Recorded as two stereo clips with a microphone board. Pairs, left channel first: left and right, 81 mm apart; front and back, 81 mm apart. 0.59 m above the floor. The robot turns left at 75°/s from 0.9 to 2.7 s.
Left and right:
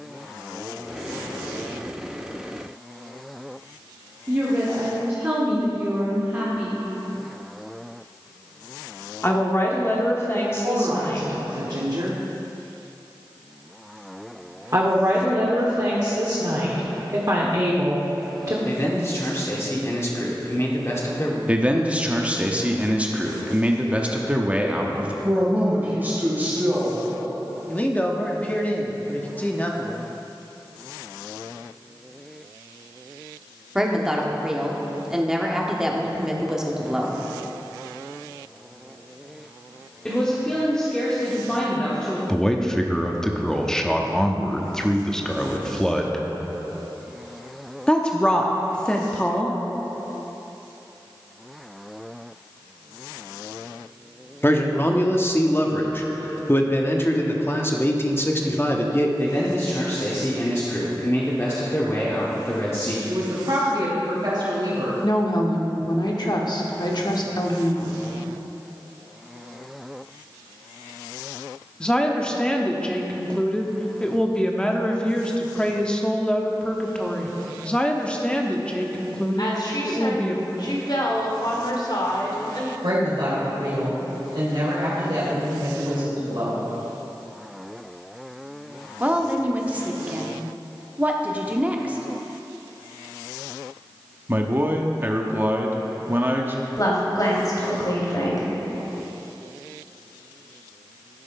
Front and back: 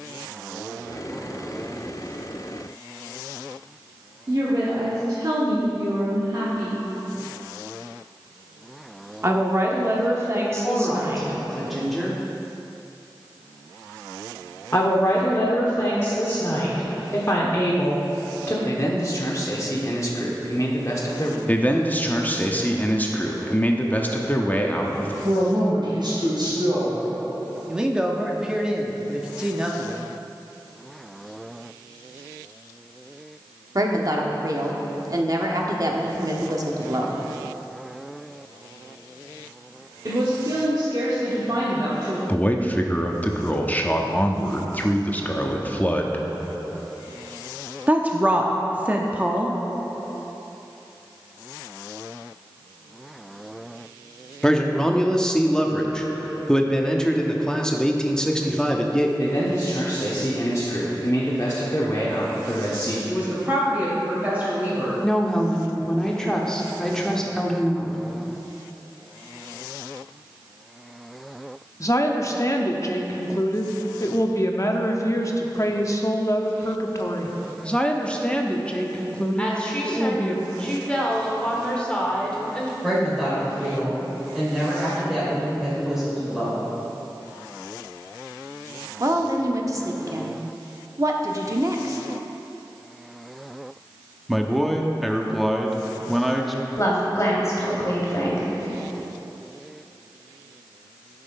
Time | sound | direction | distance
4.3 | a woman speaking | 155° right | 1.4 m
9.2 | a woman speaking | 135° left | 1.2 m
10.6 | a woman speaking | 90° right | 1.1 m
14.7 | a woman speaking | 55° right | 1.2 m
18.6 | a man speaking | 40° left | 1.1 m
21.5 | a man speaking | 35° right | 0.8 m
25.2 | a woman speaking | 155° right | 3 m
27.7 | a man speaking | 115° left | 0.9 m
33.8 | a woman speaking | 170° right | 1.1 m
40.0 | a woman speaking | 165° left | 1.3 m
42.3 | a man speaking | 20° left | 0.7 m
47.9 | a woman speaking | 145° left | 0.6 m
54.4 | a man speaking | 75° left | 0.8 m
59.2 | a man speaking | 40° left | 1.1 m
63.1 | a woman speaking | 110° right | 3 m
65.0 | a woman speaking | 80° left | 1.0 m
71.8 | a woman speaking | 15° left | 0.8 m
77.6 | a woman speaking | 45° left | 0.7 m
79.4 | a woman speaking | 75° left | 1.7 m
82.8 | a woman speaking | 95° right | 3 m
89.0 | a woman speaking | 155° right | 0.9 m
94.3 | a man speaking | 90° right | 0.7 m
96.8 | a woman speaking | 50° left | 2.5 m